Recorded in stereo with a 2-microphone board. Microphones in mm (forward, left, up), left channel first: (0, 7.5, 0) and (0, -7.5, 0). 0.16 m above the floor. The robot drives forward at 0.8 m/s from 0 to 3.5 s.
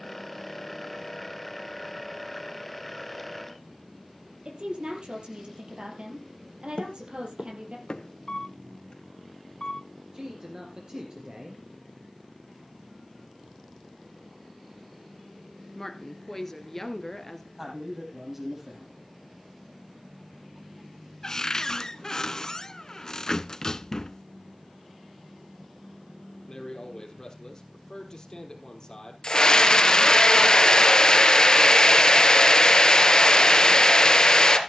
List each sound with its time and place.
4.5 s a woman speaking: 75° right (ahead or behind), 4.5 m
6.8 s footsteps: 80° left, 0.8 m; by 8.1 s 60° left (ahead or behind), 1.8 m
8.3 s a camera shutter: 55° left (ahead or behind), 4 m
10.1 s a man speaking: 45° right (ahead or behind), 2.5 m
15.8 s a woman speaking: 15° left (ahead or behind), 2.5 m
17.6 s a man speaking: 10° right (ahead or behind), 6 m
21.2 s a cupboard door: 40° left (ahead or behind), 0.5 m
26.5 s a man speaking: 35° left (ahead or behind), 4 m
29.2 s a scream: 45° left (ahead or behind), 3 m